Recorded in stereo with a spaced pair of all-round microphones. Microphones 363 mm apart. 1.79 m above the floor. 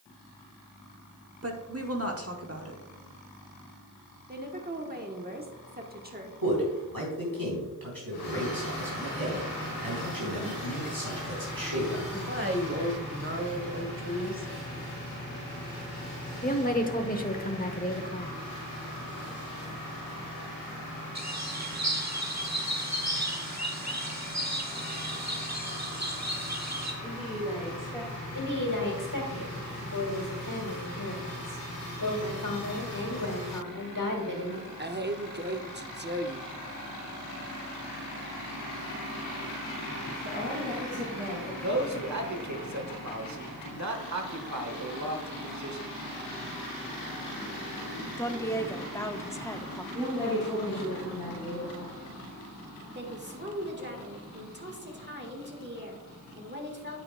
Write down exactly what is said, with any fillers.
But we will not talk about it. They never go away anywhere except to church. Would, like the king, touch their gravestones on the head, and touching them make such heads shake. I won't know the trees. The young lady told me she would come back at eight o'clock. Indeed, I expect. Indeed, I expected. For it was a family inheritance. Both the father and grandfather died of it. I am going to tell you. For all the others of men, those who advocate such a policy do not occupy a lofty position. Don Diego bowed his head upon the young lady told him she would come back later. Then he swung the dragon and tossed it high into the air, and when it fell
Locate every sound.
1.4 s a woman speaking: 40° right (ahead or behind), 1.1 m
4.3 s a woman speaking: 25° right (ahead or behind), 1.2 m
6.4 s a man speaking: 75° right (ahead or behind), 4 m
12.1 s a woman speaking: 35° right (ahead or behind), 1.3 m
16.4 s a woman speaking: 25° left (ahead or behind), 1.0 m
21.1 s a bird: 50° right (ahead or behind), 1.1 m
27.0 s a woman speaking: centre (ahead or behind), 2.5 m
28.4 s a woman speaking: 60° left (ahead or behind), 2.0 m
34.8 s a man speaking: 30° right (ahead or behind), 0.6 m
40.2 s a woman speaking: 40° right (ahead or behind), 3 m
41.6 s a man speaking: 50° right (ahead or behind), 1.1 m
48.2 s a woman speaking: 10° left (ahead or behind), 0.6 m
49.9 s a woman speaking: 10° right (ahead or behind), 3.5 m
53.0 s a woman speaking: 30° right (ahead or behind), 1.6 m